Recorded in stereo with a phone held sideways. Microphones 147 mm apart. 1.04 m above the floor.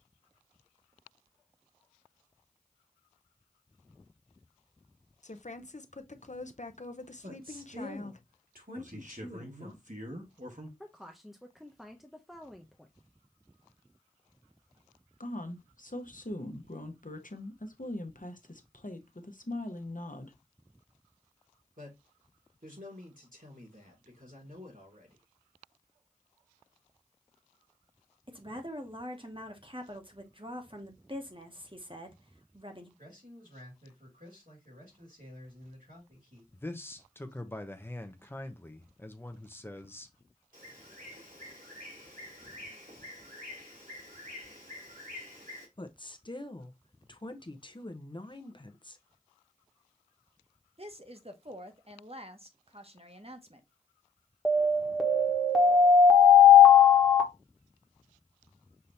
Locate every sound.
5.2 s a woman speaking: 55° left (ahead or behind), 0.6 m
7.2 s a woman speaking: 85° right, 1.9 m
8.8 s a man speaking: 60° right (ahead or behind), 1.1 m
10.8 s a woman speaking: centre (ahead or behind), 0.5 m
15.2 s a woman speaking: 65° left (ahead or behind), 0.9 m
21.8 s a man speaking: 70° right (ahead or behind), 3.5 m
28.3 s a woman speaking: 35° right (ahead or behind), 1.0 m
33.0 s a man speaking: 75° right (ahead or behind), 4 m
36.5 s a man speaking: 15° left (ahead or behind), 0.6 m
40.5 s a bird: 70° right (ahead or behind), 1.8 m
45.8 s a woman speaking: 35° left (ahead or behind), 0.6 m
50.8 s a woman speaking: 45° right (ahead or behind), 0.8 m
54.5 s an alarm: 5° right (ahead or behind), 1.1 m